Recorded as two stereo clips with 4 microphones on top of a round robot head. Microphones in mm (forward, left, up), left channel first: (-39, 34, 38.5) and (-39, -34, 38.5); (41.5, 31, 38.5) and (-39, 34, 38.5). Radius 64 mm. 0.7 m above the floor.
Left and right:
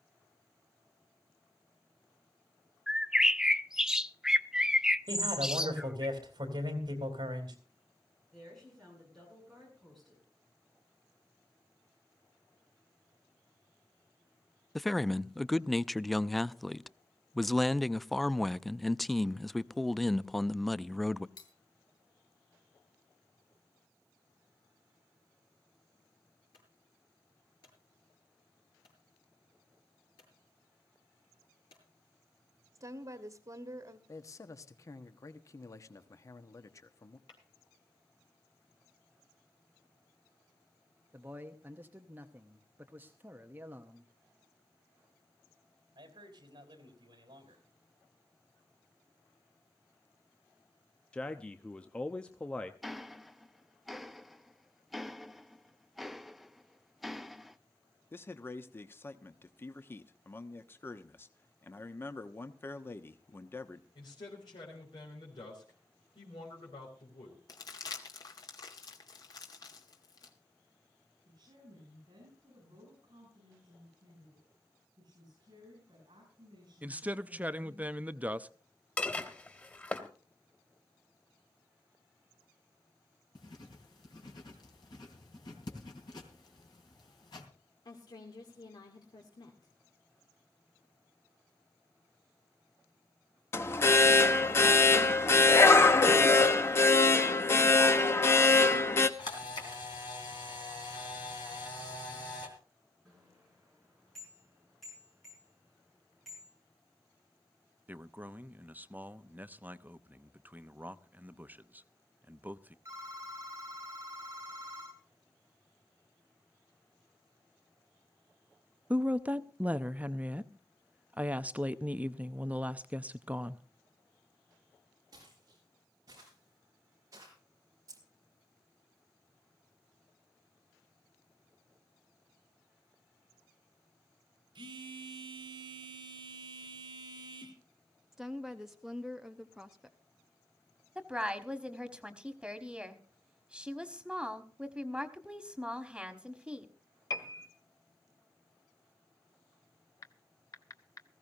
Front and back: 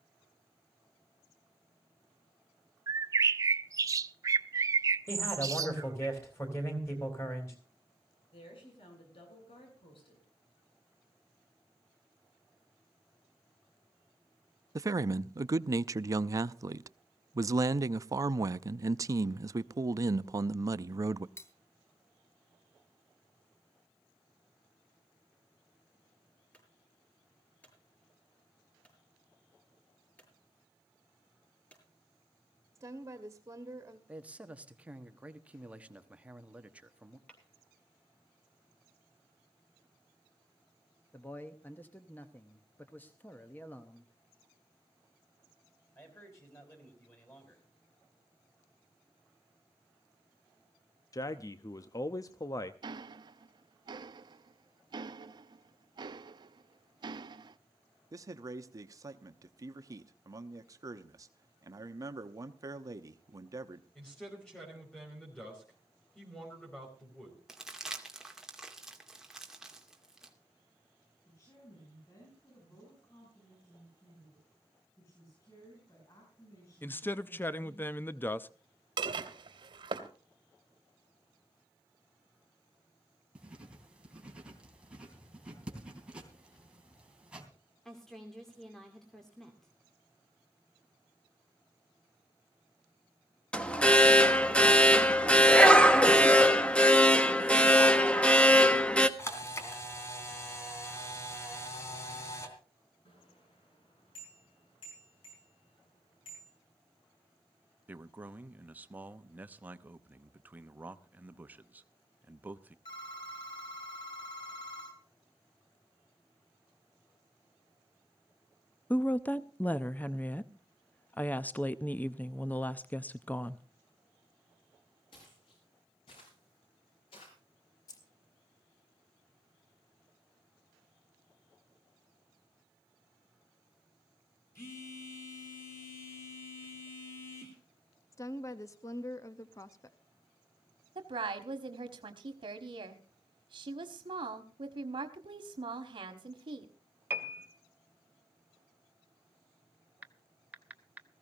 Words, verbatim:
He had a wonderful gift for giving people courage. There she found a double guard posted. The ferryman, a good-natured young athlete, was landing a farm wagon and team as we pulled in upon the muddy roadway. Stung by the splendor of... They had set us to carrying a great accumulation of Maharan literature from... The boy understood nothing, but was thoroughly alarmed. I have heard she's not living with you any longer. Shaggy, who was always polite, this had raised the excitement to fever heat among the excursionists, and I remember one fair lady who endeavored... Instead of chatting with them in the dusk, he wandered about the wood. The chairman then put a vote of confidence in the candidate, which was carried by acclamation. Instead of chatting with them in the dusk... As strangers, he and I had first met. They were growing in a small, nest-like opening between the rock and the bushes, and both the... Who wrote that letter, Henriette? I asked late in the evening when the last guest had gone. Stung by the splendor of the prospect. The bride was in her twenty-third year. She was small, with remarkably small hands and feet.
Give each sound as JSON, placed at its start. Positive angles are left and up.
{"t": 2.9, "sound": "a bird", "azimuth_deg": -170, "distance_m": 0.7}
{"t": 5.1, "sound": "a man speaking", "azimuth_deg": -65, "distance_m": 3.5}
{"t": 8.3, "sound": "a woman speaking", "azimuth_deg": 0, "distance_m": 7.5}
{"t": 14.8, "sound": "a man speaking", "azimuth_deg": 175, "distance_m": 0.5}
{"t": 21.4, "sound": "cutlery clinking", "azimuth_deg": 55, "distance_m": 1.4}
{"t": 26.5, "sound": "a clunk", "azimuth_deg": 70, "distance_m": 7.0}
{"t": 32.8, "sound": "a woman speaking", "azimuth_deg": -120, "distance_m": 1.3}
{"t": 34.1, "sound": "a man speaking", "azimuth_deg": 110, "distance_m": 1.2}
{"t": 37.3, "sound": "tapping", "azimuth_deg": 75, "distance_m": 7.0}
{"t": 41.1, "sound": "a man speaking", "azimuth_deg": -50, "distance_m": 0.9}
{"t": 46.0, "sound": "a man speaking", "azimuth_deg": -65, "distance_m": 3.5}
{"t": 51.1, "sound": "a man speaking", "azimuth_deg": 20, "distance_m": 0.7}
{"t": 52.8, "sound": "ticking", "azimuth_deg": 180, "distance_m": 0.7}
{"t": 58.1, "sound": "a man speaking", "azimuth_deg": 140, "distance_m": 0.9}
{"t": 64.0, "sound": "a man speaking", "azimuth_deg": 75, "distance_m": 5.0}
{"t": 67.5, "sound": "crumpling", "azimuth_deg": 95, "distance_m": 2.5}
{"t": 71.2, "sound": "a woman speaking", "azimuth_deg": -60, "distance_m": 9.0}
{"t": 76.8, "sound": "a man speaking", "azimuth_deg": -45, "distance_m": 0.5}
{"t": 79.0, "sound": "dishes clattering", "azimuth_deg": 155, "distance_m": 1.9}
{"t": 83.3, "sound": "writing", "azimuth_deg": 100, "distance_m": 3.0}
{"t": 87.8, "sound": "a woman speaking", "azimuth_deg": 80, "distance_m": 2.0}
{"t": 93.5, "sound": "an alarm", "azimuth_deg": 65, "distance_m": 1.3}
{"t": 99.2, "sound": "a camera shutter", "azimuth_deg": 50, "distance_m": 3.0}
{"t": 103.0, "sound": "a bicycle bell", "azimuth_deg": 0, "distance_m": 6.5}
{"t": 107.9, "sound": "a man speaking", "azimuth_deg": -130, "distance_m": 0.8}
{"t": 112.8, "sound": "a phone ringing", "azimuth_deg": -35, "distance_m": 2.0}
{"t": 118.9, "sound": "a woman speaking", "azimuth_deg": -50, "distance_m": 0.5}
{"t": 125.1, "sound": "footsteps", "azimuth_deg": -40, "distance_m": 6.5}
{"t": 127.9, "sound": "keys jangling", "azimuth_deg": -50, "distance_m": 2.0}
{"t": 134.6, "sound": "a phone buzzing", "azimuth_deg": -70, "distance_m": 2.5}
{"t": 138.1, "sound": "a woman speaking", "azimuth_deg": -10, "distance_m": 0.8}
{"t": 140.9, "sound": "a woman speaking", "azimuth_deg": -170, "distance_m": 1.4}
{"t": 147.1, "sound": "a piano", "azimuth_deg": 115, "distance_m": 2.0}
{"t": 150.0, "sound": "typing on a keyboard", "azimuth_deg": 110, "distance_m": 1.2}